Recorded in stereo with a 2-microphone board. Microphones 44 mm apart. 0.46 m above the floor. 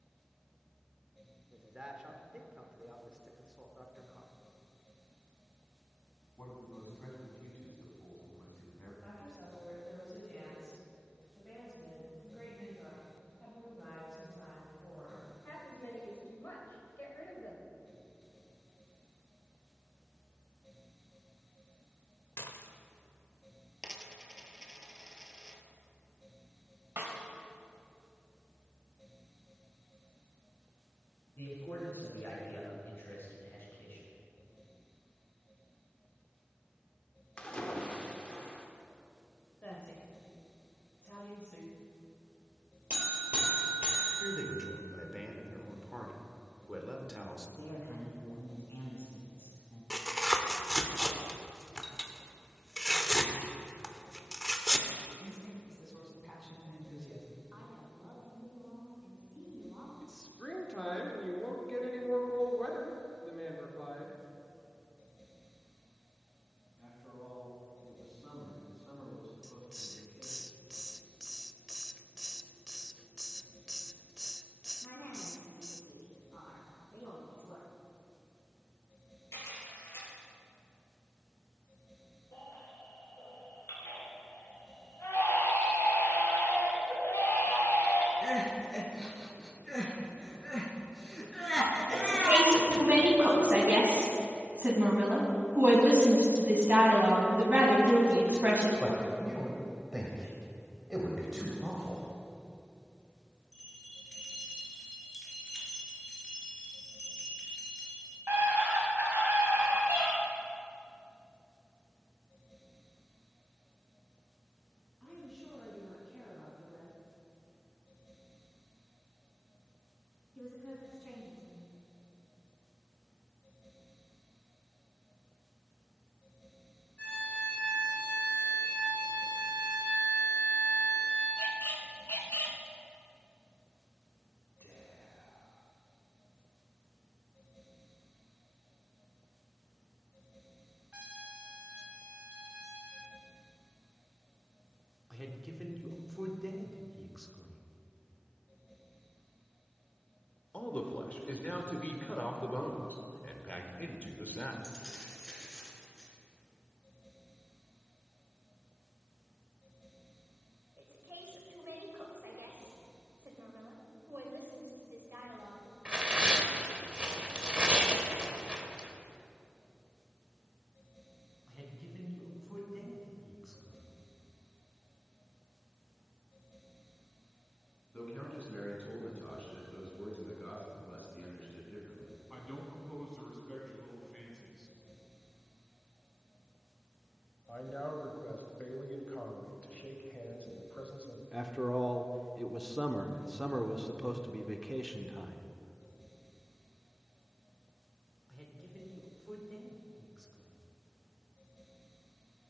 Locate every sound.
1.5 s a man speaking: 20° right (ahead or behind), 1.6 m
6.4 s a man speaking: 40° left (ahead or behind), 3 m
9.0 s a woman speaking: 15° left (ahead or behind), 3 m
15.4 s a woman speaking: 60° left (ahead or behind), 2.5 m
22.4 s dishes clattering: 65° left (ahead or behind), 0.8 m
23.8 s a dropped coin: 10° right (ahead or behind), 1.3 m
27.0 s a snare drum: 50° right (ahead or behind), 2.5 m
31.4 s a man speaking: 60° left (ahead or behind), 5.5 m
37.4 s a splash: 25° left (ahead or behind), 1.2 m
39.6 s a woman speaking: 35° left (ahead or behind), 1.8 m
42.9 s a buzzer: 35° right (ahead or behind), 4 m
44.2 s a man speaking: 15° right (ahead or behind), 1.6 m
47.6 s a man speaking: 65° left (ahead or behind), 4 m
49.9 s tearing paper: 10° left (ahead or behind), 0.9 m
55.2 s a man speaking: centre (ahead or behind), 4 m
57.5 s a woman speaking: 35° right (ahead or behind), 4 m
60.0 s a woman speaking: 20° left (ahead or behind), 1.3 m
66.8 s a man speaking: 10° left (ahead or behind), 4.5 m
69.4 s a hiss: 5° right (ahead or behind), 0.5 m
74.8 s a woman speaking: 55° left (ahead or behind), 3.5 m
79.3 s a camera shutter: 85° left, 5 m
82.3 s a baby crying: 80° left, 5 m
88.2 s crying: 15° left (ahead or behind), 2.5 m
91.9 s a woman speaking: 40° right (ahead or behind), 4 m
98.8 s a man speaking: 15° right (ahead or behind), 1.7 m
103.5 s a bell: centre (ahead or behind), 2.5 m
108.3 s a scream: 50° right (ahead or behind), 3 m
115.0 s a woman speaking: 15° left (ahead or behind), 3 m
120.3 s a woman speaking: 15° left (ahead or behind), 4.5 m
127.0 s a violin: 25° left (ahead or behind), 5 m
131.4 s a squeak: 50° left (ahead or behind), 1.0 m
134.6 s whispering: 40° left (ahead or behind), 1.4 m
140.9 s a trumpet: 25° right (ahead or behind), 1.0 m
145.1 s a man speaking: centre (ahead or behind), 1.3 m
150.5 s a man speaking: 35° left (ahead or behind), 1.4 m
154.6 s keys jangling: centre (ahead or behind), 3.5 m
160.8 s a woman speaking: 55° right (ahead or behind), 2.5 m
165.8 s tearing paper: 25° right (ahead or behind), 1.4 m
171.5 s a man speaking: centre (ahead or behind), 3.5 m
177.9 s a man speaking: 30° left (ahead or behind), 3.5 m
182.3 s a man speaking: 10° left (ahead or behind), 4 m
187.5 s a man speaking: 30° left (ahead or behind), 1.8 m
191.3 s a man speaking: 15° right (ahead or behind), 0.8 m
198.3 s a man speaking: 20° left (ahead or behind), 1.6 m